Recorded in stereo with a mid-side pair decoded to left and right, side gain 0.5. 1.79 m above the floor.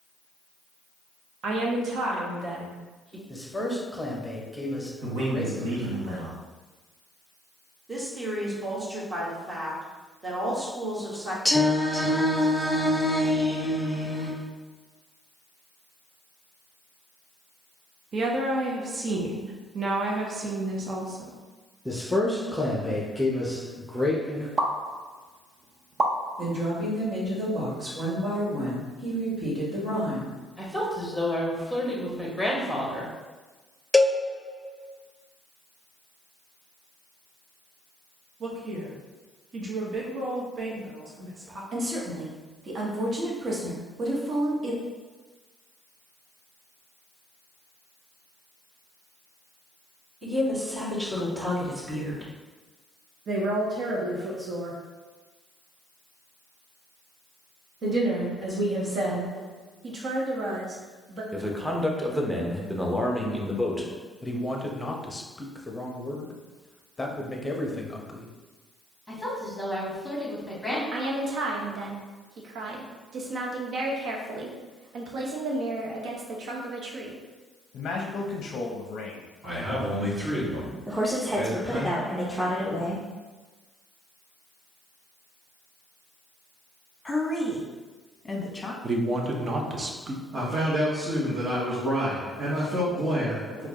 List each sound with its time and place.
1.4 s a woman speaking: 65° right, 0.8 m; by 3.2 s 35° right, 2 m
3.3 s a man speaking: 5° right, 1.3 m
5.0 s a man speaking: 70° right, 1.6 m
7.9 s a woman speaking: 30° right, 1.5 m
11.4 s singing: straight ahead, 1.6 m
18.1 s a woman speaking: 50° right, 0.7 m
21.9 s a man speaking: 5° left, 0.7 m
24.6 s a pop: 40° right, 0.7 m
26.4 s a woman speaking: 50° right, 1.7 m
30.6 s a woman speaking: 10° right, 1.4 m
33.9 s a cowbell: straight ahead, 1.0 m
38.4 s a woman speaking: 40° right, 1.2 m
41.7 s a woman speaking: 50° right, 1.1 m
50.2 s a woman speaking: 45° right, 2.0 m
53.3 s a woman speaking: 55° right, 0.7 m
57.8 s a woman speaking: 65° right, 1.6 m
59.8 s a woman speaking: 50° right, 1.1 m
61.3 s a man speaking: 5° right, 0.8 m
64.2 s a man speaking: 15° left, 0.8 m
69.1 s a woman speaking: 5° right, 2.0 m
70.9 s a woman speaking: 65° right, 0.8 m
77.7 s a man speaking: 50° left, 0.6 m
79.4 s a man speaking: 45° right, 1.9 m
80.9 s a woman speaking: 10° right, 0.7 m
87.0 s a woman speaking: 15° left, 1.0 m
88.8 s a man speaking: 40° right, 0.7 m
90.3 s a man speaking: 45° right, 1.2 m